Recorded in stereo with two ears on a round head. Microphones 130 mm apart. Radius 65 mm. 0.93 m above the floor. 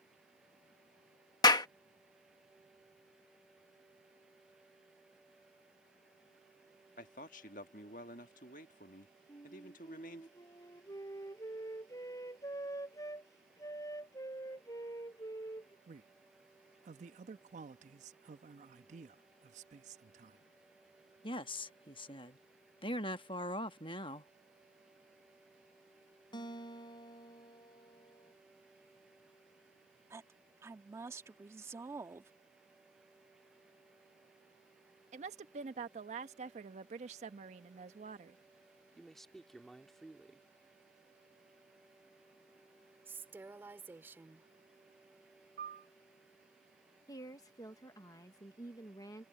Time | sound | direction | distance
1.4 | a clap | 30° left (ahead or behind) | ?
7.0 | a man speaking | 55° left (ahead or behind) | ?
9.3 | a flute | 20° left (ahead or behind) | ?
15.9 | a man speaking | 55° right (ahead or behind) | ?
21.2 | a woman speaking | 35° left (ahead or behind) | ?
26.3 | a guitar | 30° left (ahead or behind) | ?
30.1 | a woman speaking | 20° right (ahead or behind) | ?
35.1 | a woman speaking | 50° right (ahead or behind) | ?
39.0 | a man speaking | centre (ahead or behind) | ?
43.0 | a woman speaking | 15° right (ahead or behind) | ?
45.6 | a piano | 80° right | ?
47.1 | a woman speaking | 25° left (ahead or behind) | ?